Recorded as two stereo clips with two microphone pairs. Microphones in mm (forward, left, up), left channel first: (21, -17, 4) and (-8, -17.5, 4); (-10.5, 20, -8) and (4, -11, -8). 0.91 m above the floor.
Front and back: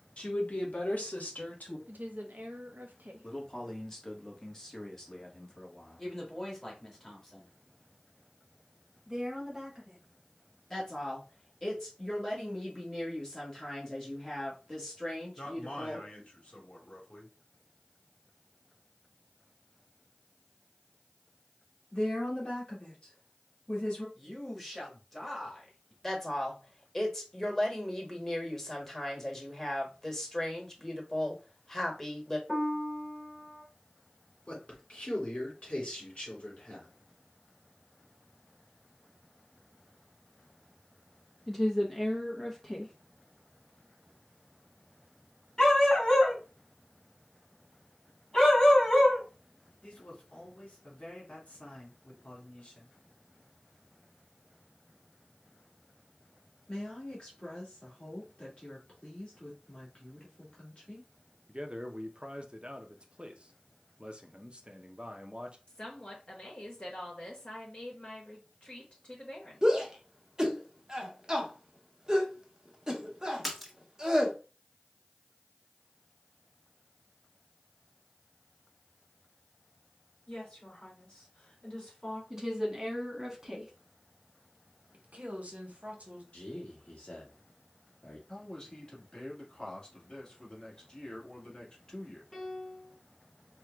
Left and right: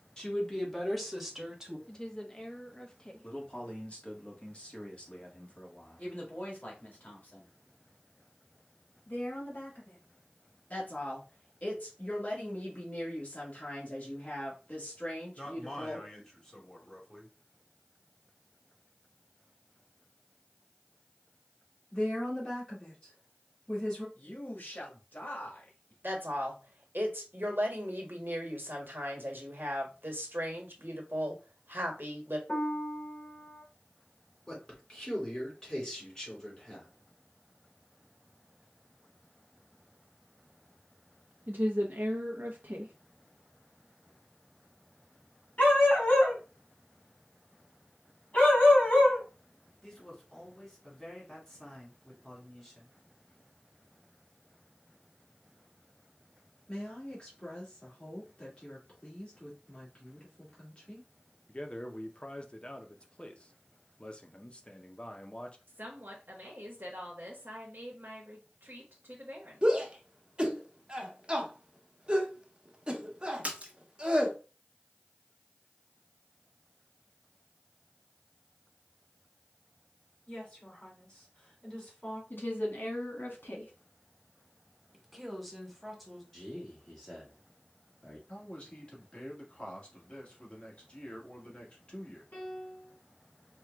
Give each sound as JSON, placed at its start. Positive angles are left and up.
{"t": 0.2, "sound": "a woman speaking", "azimuth_deg": 50, "distance_m": 1.6}
{"t": 1.9, "sound": "a woman speaking", "azimuth_deg": -175, "distance_m": 0.9}
{"t": 3.2, "sound": "a man speaking", "azimuth_deg": 70, "distance_m": 1.4}
{"t": 6.0, "sound": "a woman speaking", "azimuth_deg": 80, "distance_m": 2.0}
{"t": 9.1, "sound": "a woman speaking", "azimuth_deg": 110, "distance_m": 1.5}
{"t": 10.7, "sound": "a woman speaking", "azimuth_deg": 70, "distance_m": 1.4}
{"t": 15.4, "sound": "a man speaking", "azimuth_deg": 45, "distance_m": 1.8}
{"t": 21.9, "sound": "a woman speaking", "azimuth_deg": 55, "distance_m": 1.9}
{"t": 24.1, "sound": "a man speaking", "azimuth_deg": 85, "distance_m": 1.7}
{"t": 26.0, "sound": "a woman speaking", "azimuth_deg": -75, "distance_m": 1.3}
{"t": 32.5, "sound": "a piano", "azimuth_deg": 70, "distance_m": 1.2}
{"t": 34.5, "sound": "a man speaking", "azimuth_deg": 50, "distance_m": 3.0}
{"t": 41.5, "sound": "a woman speaking", "azimuth_deg": -80, "distance_m": 0.6}
{"t": 45.6, "sound": "a dog barking", "azimuth_deg": 70, "distance_m": 2.5}
{"t": 49.8, "sound": "a man speaking", "azimuth_deg": 40, "distance_m": 2.0}
{"t": 56.7, "sound": "a woman speaking", "azimuth_deg": 55, "distance_m": 1.8}
{"t": 61.5, "sound": "a man speaking", "azimuth_deg": 155, "distance_m": 0.6}
{"t": 65.7, "sound": "a woman speaking", "azimuth_deg": -45, "distance_m": 1.0}
{"t": 69.6, "sound": "a shout", "azimuth_deg": -115, "distance_m": 1.1}
{"t": 73.4, "sound": "a splash", "azimuth_deg": -90, "distance_m": 1.0}
{"t": 80.3, "sound": "a woman speaking", "azimuth_deg": 55, "distance_m": 3.0}
{"t": 82.3, "sound": "a woman speaking", "azimuth_deg": 105, "distance_m": 1.4}
{"t": 84.9, "sound": "a woman speaking", "azimuth_deg": -155, "distance_m": 1.3}
{"t": 86.3, "sound": "a man speaking", "azimuth_deg": 50, "distance_m": 1.3}
{"t": 88.3, "sound": "a man speaking", "azimuth_deg": 65, "distance_m": 1.6}
{"t": 92.3, "sound": "a piano", "azimuth_deg": 85, "distance_m": 2.5}